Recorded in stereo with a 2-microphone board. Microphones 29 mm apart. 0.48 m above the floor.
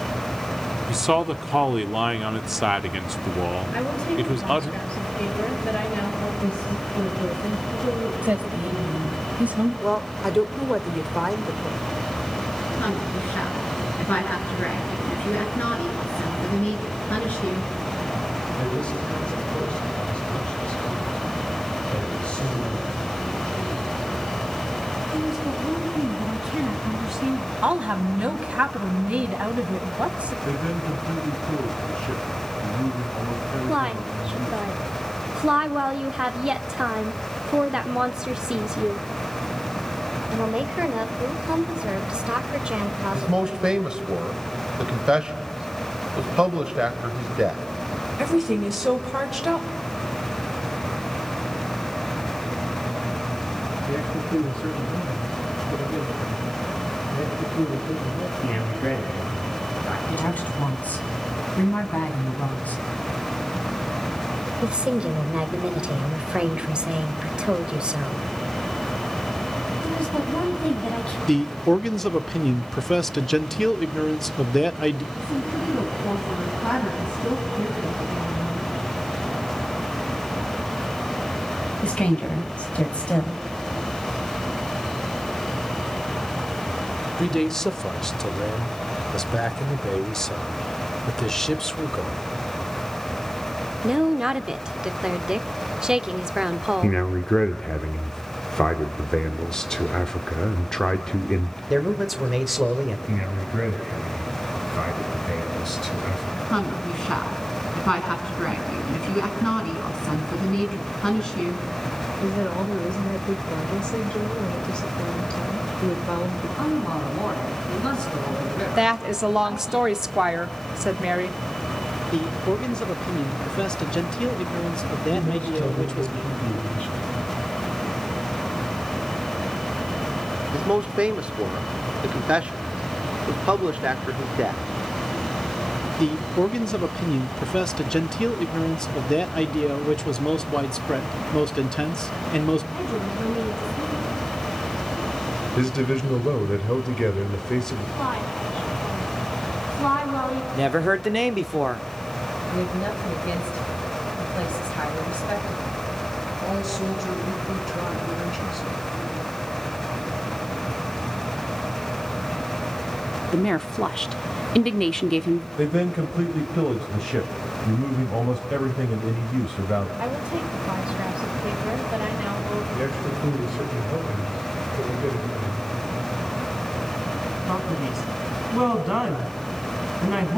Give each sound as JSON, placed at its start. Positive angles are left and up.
{"t": 0.9, "sound": "a man speaking", "side_deg": -10, "distance_m": 0.8}
{"t": 3.7, "sound": "a woman speaking", "side_deg": 40, "distance_m": 7.0}
{"t": 6.4, "sound": "a woman speaking", "side_deg": 85, "distance_m": 7.0}
{"t": 8.2, "sound": "a woman speaking", "side_deg": -60, "distance_m": 2.5}
{"t": 9.8, "sound": "a woman speaking", "side_deg": 0, "distance_m": 1.4}
{"t": 12.8, "sound": "a woman speaking", "side_deg": 80, "distance_m": 7.5}
{"t": 18.6, "sound": "a man speaking", "side_deg": 45, "distance_m": 8.5}
{"t": 25.1, "sound": "a woman speaking", "side_deg": 0, "distance_m": 4.0}
{"t": 27.6, "sound": "a woman speaking", "side_deg": -45, "distance_m": 2.5}
{"t": 30.4, "sound": "a man speaking", "side_deg": 30, "distance_m": 5.5}
{"t": 33.7, "sound": "a woman speaking", "side_deg": -20, "distance_m": 0.9}
{"t": 40.3, "sound": "a woman speaking", "side_deg": -35, "distance_m": 2.5}
{"t": 43.1, "sound": "a man speaking", "side_deg": -25, "distance_m": 2.0}
{"t": 48.2, "sound": "a woman speaking", "side_deg": 0, "distance_m": 2.5}
{"t": 53.9, "sound": "a man speaking", "side_deg": 55, "distance_m": 4.5}
{"t": 57.1, "sound": "a man speaking", "side_deg": 80, "distance_m": 7.0}
{"t": 58.4, "sound": "a man speaking", "side_deg": 55, "distance_m": 6.5}
{"t": 60.1, "sound": "a woman speaking", "side_deg": 75, "distance_m": 3.5}
{"t": 64.6, "sound": "a woman speaking", "side_deg": -35, "distance_m": 2.5}
{"t": 69.8, "sound": "a woman speaking", "side_deg": 45, "distance_m": 3.0}
{"t": 71.3, "sound": "a man speaking", "side_deg": 10, "distance_m": 0.8}
{"t": 75.1, "sound": "a woman speaking", "side_deg": 45, "distance_m": 5.0}
{"t": 81.8, "sound": "a woman speaking", "side_deg": 45, "distance_m": 3.0}
{"t": 87.2, "sound": "a man speaking", "side_deg": 15, "distance_m": 1.0}
{"t": 93.8, "sound": "a woman speaking", "side_deg": -25, "distance_m": 0.9}
{"t": 96.8, "sound": "a man speaking", "side_deg": 25, "distance_m": 1.2}
{"t": 101.7, "sound": "a man speaking", "side_deg": -5, "distance_m": 2.0}
{"t": 103.1, "sound": "a man speaking", "side_deg": 10, "distance_m": 7.5}
{"t": 106.5, "sound": "a woman speaking", "side_deg": 25, "distance_m": 5.0}
{"t": 112.2, "sound": "a woman speaking", "side_deg": 35, "distance_m": 1.7}
{"t": 116.6, "sound": "a man speaking", "side_deg": 35, "distance_m": 6.5}
{"t": 118.8, "sound": "a woman speaking", "side_deg": -15, "distance_m": 0.9}
{"t": 122.1, "sound": "a man speaking", "side_deg": 30, "distance_m": 1.1}
{"t": 125.1, "sound": "a man speaking", "side_deg": 70, "distance_m": 8.0}
{"t": 130.5, "sound": "a man speaking", "side_deg": -40, "distance_m": 0.9}
{"t": 136.0, "sound": "a man speaking", "side_deg": 25, "distance_m": 0.8}
{"t": 142.7, "sound": "a woman speaking", "side_deg": 20, "distance_m": 6.0}
{"t": 145.6, "sound": "a man speaking", "side_deg": 20, "distance_m": 1.6}
{"t": 147.9, "sound": "a woman speaking", "side_deg": 55, "distance_m": 5.5}
{"t": 150.5, "sound": "a man speaking", "side_deg": 0, "distance_m": 0.9}
{"t": 152.5, "sound": "a woman speaking", "side_deg": 55, "distance_m": 4.0}
{"t": 156.4, "sound": "a man speaking", "side_deg": 5, "distance_m": 4.5}
{"t": 163.3, "sound": "a woman speaking", "side_deg": 20, "distance_m": 0.7}
{"t": 165.6, "sound": "a man speaking", "side_deg": 15, "distance_m": 1.9}
{"t": 170.0, "sound": "a woman speaking", "side_deg": -45, "distance_m": 3.0}
{"t": 172.7, "sound": "a man speaking", "side_deg": 15, "distance_m": 7.5}
{"t": 177.5, "sound": "a man speaking", "side_deg": -10, "distance_m": 4.5}